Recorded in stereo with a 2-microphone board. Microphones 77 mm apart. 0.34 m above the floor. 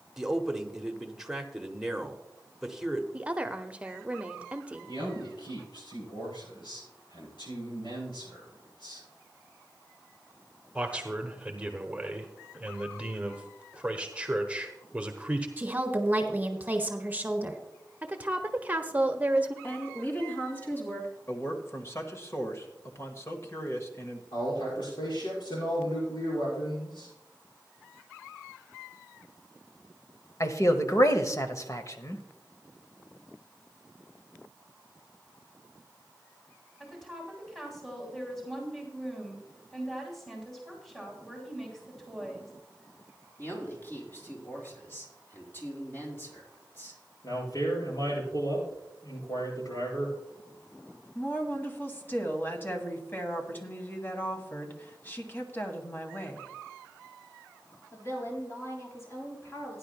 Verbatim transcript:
The opening, it had been contracted and narrow, but here it... The other armchair remained empty. He only keeps two horses and two menservants. Oxford had given way, and the dean of Christ Church was a creature. She held them lightly in place on her shoulder. At the top of the castle there is... And leaving Hans to his work. A work from such a source, upon so curious and... In all type of spaceships and all nuclear weapons. I feel the greatest satisfaction. At the top of the castle there is one big room, and that is Santa's workshop, where he makes the toys. He only keeps two horses and two menservants. Now, fear, am I to pull up? Inquired the driver. More wonderful still, at every fair opportunity that offered, she kept out of my way. A villain lying at his own powerless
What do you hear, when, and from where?
0.2 s a man speaking: 5° right (ahead or behind), 1.1 m
3.1 s a woman speaking: 15° right (ahead or behind), 0.8 m
4.9 s a man speaking: 80° left, 7.5 m
10.8 s a man speaking: 15° right (ahead or behind), 1.0 m
15.6 s a woman speaking: 25° right (ahead or behind), 1.5 m
18.0 s a woman speaking: 20° right (ahead or behind), 0.9 m
19.6 s a woman speaking: 25° left (ahead or behind), 3 m
21.3 s a man speaking: 35° left (ahead or behind), 1.4 m
24.3 s a man speaking: 70° left (ahead or behind), 6 m
30.4 s a man speaking: 40° left (ahead or behind), 1.1 m
36.8 s a woman speaking: centre (ahead or behind), 2.5 m
43.4 s a man speaking: 30° left (ahead or behind), 4.5 m
47.2 s a man speaking: 55° left (ahead or behind), 7 m
51.1 s a woman speaking: 25° left (ahead or behind), 1.8 m
57.9 s a woman speaking: 35° left (ahead or behind), 5.5 m